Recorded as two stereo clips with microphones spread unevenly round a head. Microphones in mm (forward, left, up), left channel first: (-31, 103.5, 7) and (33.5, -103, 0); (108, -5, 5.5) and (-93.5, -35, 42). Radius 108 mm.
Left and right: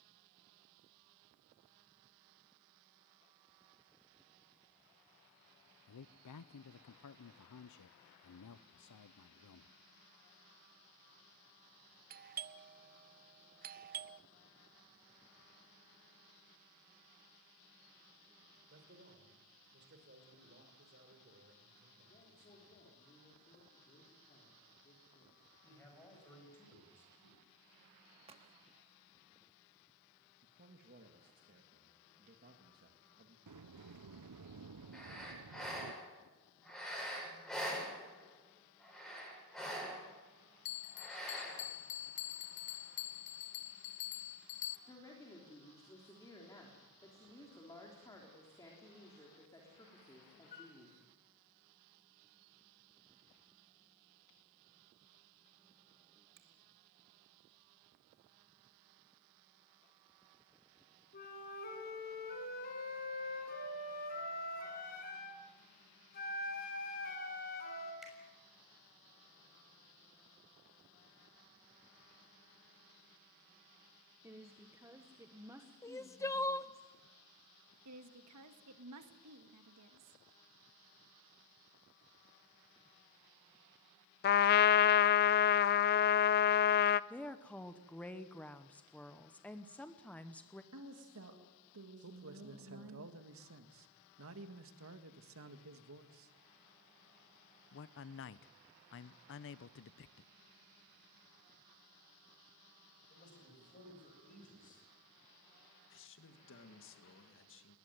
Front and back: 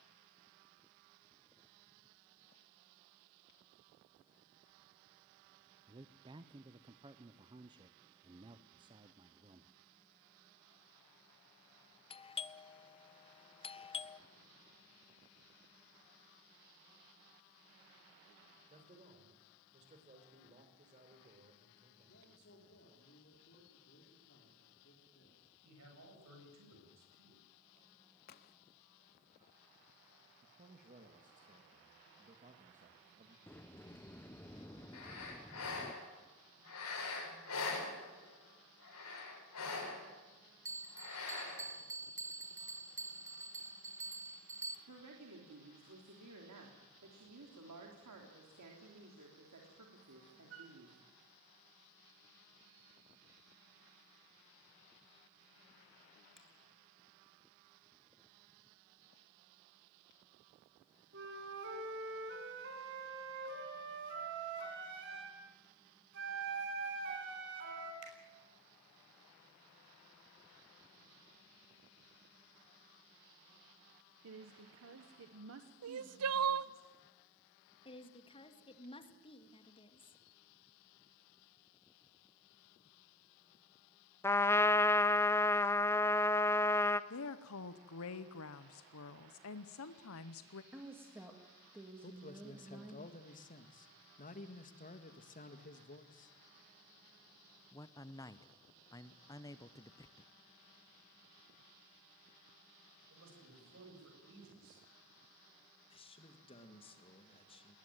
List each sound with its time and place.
5.9 s a man speaking: 120° left, 0.6 m
12.1 s a doorbell: 40° right, 0.7 m
18.7 s a man speaking: 115° right, 4.5 m
22.1 s a man speaking: 50° left, 4.5 m
25.6 s a man speaking: 175° right, 7.5 m
28.3 s a crack: 20° right, 1.1 m
30.4 s a man speaking: 120° right, 1.6 m
33.5 s a sliding door: 75° right, 0.7 m
34.9 s breathing: 20° left, 7.5 m
40.6 s a bell: 110° left, 1.0 m
44.9 s a woman speaking: straight behind, 3.5 m
50.5 s a flute: 160° left, 3.5 m
56.4 s a finger snap: 80° right, 2.5 m
61.1 s a flute: 155° left, 4.5 m
68.0 s a finger snap: 160° right, 6 m
74.2 s a woman speaking: 150° right, 1.4 m
75.8 s crying: 175° right, 0.7 m
77.8 s a woman speaking: 60° right, 2 m
84.2 s a trumpet: 95° left, 0.5 m
87.1 s a woman speaking: 25° left, 0.9 m
90.7 s a woman speaking: 95° right, 2 m
92.0 s a man speaking: 45° right, 1.8 m
97.7 s a man speaking: 90° left, 0.5 m
103.1 s a man speaking: 160° left, 7.5 m
105.9 s a man speaking: 75° left, 1.9 m